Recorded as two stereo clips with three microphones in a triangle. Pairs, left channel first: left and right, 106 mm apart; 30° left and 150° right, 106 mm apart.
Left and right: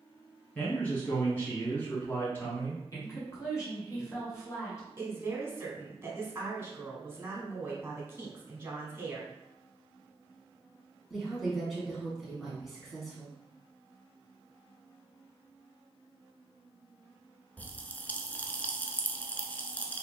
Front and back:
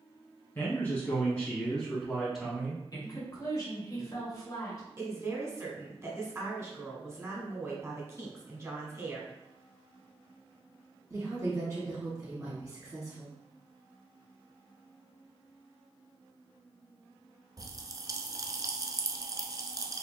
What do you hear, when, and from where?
0.6 s a man speaking: 35° left, 1.6 m; by 2.8 s 135° left, 1.7 m
2.9 s a woman speaking: 55° left, 2.0 m
5.0 s a woman speaking: 125° right, 1.2 m
11.1 s a woman speaking: straight behind, 2.0 m
17.6 s a pop: 165° left, 0.6 m